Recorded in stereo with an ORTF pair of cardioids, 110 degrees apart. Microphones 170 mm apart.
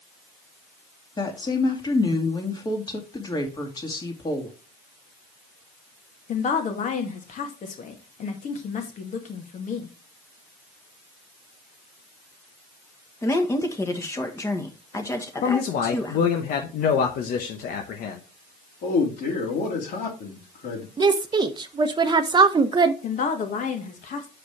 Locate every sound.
1.2 s a woman speaking: 25° left, 2.5 m
6.3 s a woman speaking: 50° left, 2 m
13.2 s a woman speaking: 15° left, 1.6 m
15.4 s a man speaking: 65° left, 1.0 m
18.8 s a man speaking: 60° left, 3 m
21.0 s a woman speaking: 25° right, 1.0 m
23.0 s a woman speaking: 50° left, 1.9 m